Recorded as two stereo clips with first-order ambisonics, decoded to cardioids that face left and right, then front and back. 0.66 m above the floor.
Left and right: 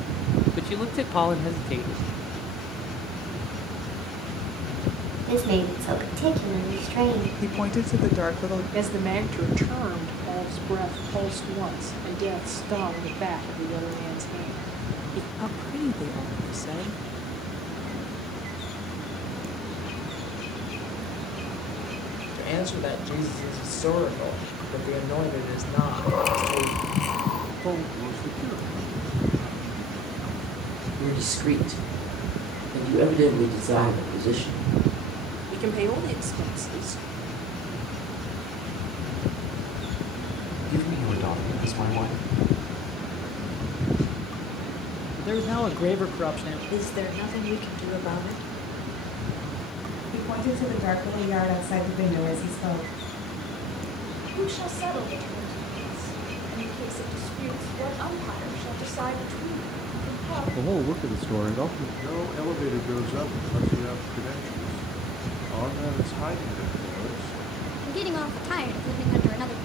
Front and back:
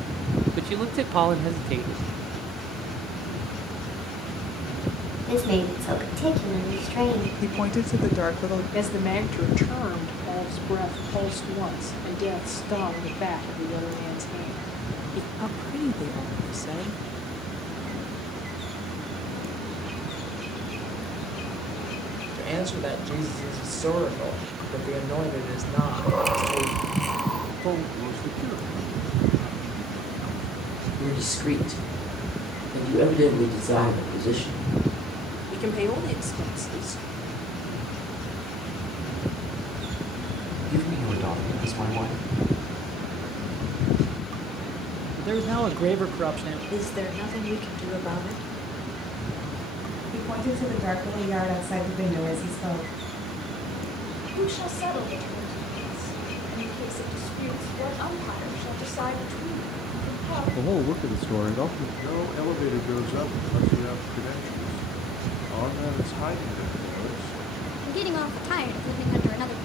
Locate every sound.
0.6 s a man speaking: 145° left, 0.7 m
5.3 s a woman speaking: 80° right, 4 m
7.4 s a woman speaking: 25° left, 0.7 m
8.7 s a woman speaking: 45° right, 1.9 m
15.4 s a woman speaking: 45° left, 0.5 m
22.4 s a woman speaking: 100° left, 2 m
25.8 s breathing: 95° left, 0.6 m
27.6 s a man speaking: 140° right, 0.9 m
31.0 s a man speaking: 70° right, 9 m
35.5 s a woman speaking: 65° right, 1.6 m
40.7 s a man speaking: 80° left, 3 m
45.2 s a man speaking: 135° left, 0.8 m
46.7 s a woman speaking: 75° left, 2 m
50.1 s a woman speaking: 90° left, 3 m
54.3 s a woman speaking: 35° right, 3.5 m
60.5 s a man speaking: 15° right, 0.6 m
62.0 s a man speaking: 10° left, 0.9 m
67.9 s a woman speaking: 20° left, 1.0 m